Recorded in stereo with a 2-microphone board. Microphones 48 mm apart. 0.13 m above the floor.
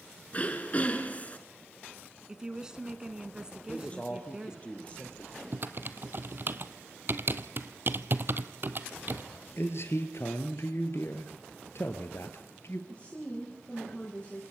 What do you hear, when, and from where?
0.3 s throat clearing: 30° left (ahead or behind), 2 m
2.3 s a woman speaking: 15° right (ahead or behind), 1.2 m
3.7 s a man speaking: 25° left (ahead or behind), 3 m
5.5 s typing on a keyboard: 50° right (ahead or behind), 0.7 m
9.6 s a man speaking: 60° left (ahead or behind), 2.5 m
12.9 s a woman speaking: 25° left (ahead or behind), 7 m